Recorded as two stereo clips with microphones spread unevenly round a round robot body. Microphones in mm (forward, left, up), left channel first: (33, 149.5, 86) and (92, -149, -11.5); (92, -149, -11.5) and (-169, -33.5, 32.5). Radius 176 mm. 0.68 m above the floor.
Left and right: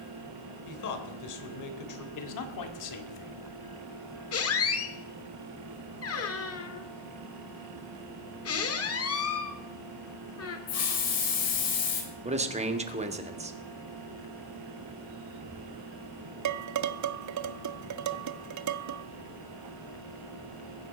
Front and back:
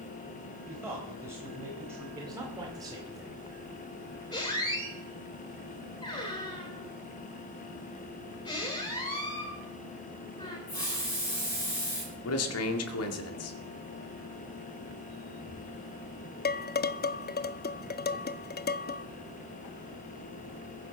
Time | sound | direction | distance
0.7 | a man speaking | 70° left | 2.5 m
2.1 | a man speaking | 75° left | 2.5 m
4.3 | a squeak | 55° left | 1.8 m
10.7 | a hiss | 55° left | 4.5 m
12.2 | a man speaking | 25° right | 1.9 m
16.4 | dishes clattering | 80° right | 0.7 m